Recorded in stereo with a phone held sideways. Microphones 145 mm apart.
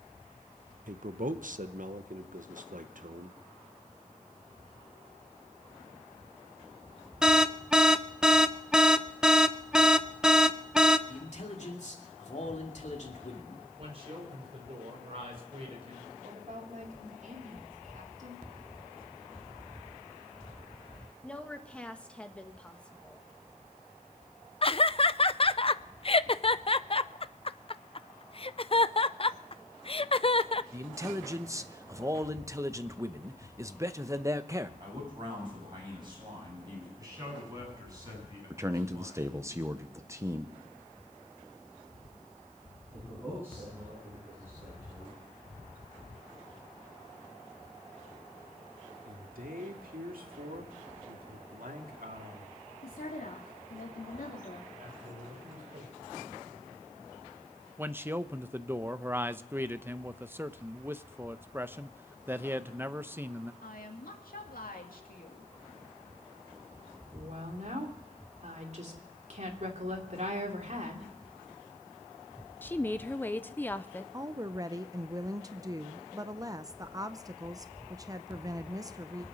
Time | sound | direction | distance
0.9 | a man speaking | 65° right (ahead or behind) | 0.8 m
7.2 | an alarm | 5° right (ahead or behind) | 0.6 m
11.1 | a man speaking | 55° left (ahead or behind) | 2.5 m
13.8 | a man speaking | 40° right (ahead or behind) | 5.5 m
16.2 | a woman speaking | 60° right (ahead or behind) | 3.5 m
21.2 | a woman speaking | 10° left (ahead or behind) | 1.4 m
24.6 | laughter | 40° left (ahead or behind) | 0.5 m
30.7 | a man speaking | 20° right (ahead or behind) | 0.8 m
34.8 | a man speaking | 30° right (ahead or behind) | 8.5 m
37.0 | a man speaking | 25° right (ahead or behind) | 8 m
38.5 | a man speaking | 20° right (ahead or behind) | 0.9 m
42.9 | a man speaking | 15° right (ahead or behind) | 9 m
49.0 | a man speaking | 85° right | 1.9 m
52.8 | a woman speaking | 80° left | 2.5 m
54.8 | a man speaking | 55° right (ahead or behind) | 4.5 m
57.8 | a man speaking | 15° right (ahead or behind) | 0.7 m
63.6 | a woman speaking | 80° left | 2 m
67.1 | a woman speaking | 50° right (ahead or behind) | 3 m
72.6 | a woman speaking | 15° left (ahead or behind) | 0.7 m
74.1 | a woman speaking | 25° right (ahead or behind) | 0.6 m